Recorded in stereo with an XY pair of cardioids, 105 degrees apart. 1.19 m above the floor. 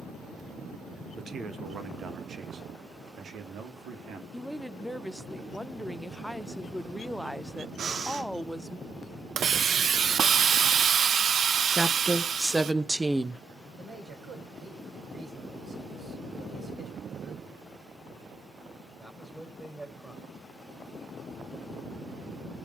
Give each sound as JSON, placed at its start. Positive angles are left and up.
{"t": 1.2, "sound": "a man speaking", "azimuth_deg": -40, "distance_m": 1.2}
{"t": 4.3, "sound": "a woman speaking", "azimuth_deg": 5, "distance_m": 0.5}
{"t": 7.8, "sound": "breathing", "azimuth_deg": -70, "distance_m": 2.5}
{"t": 9.4, "sound": "a hiss", "azimuth_deg": -50, "distance_m": 0.8}
{"t": 11.7, "sound": "a woman speaking", "azimuth_deg": -10, "distance_m": 1.2}
{"t": 13.8, "sound": "a man speaking", "azimuth_deg": -65, "distance_m": 6.0}
{"t": 19.0, "sound": "a man speaking", "azimuth_deg": -15, "distance_m": 4.5}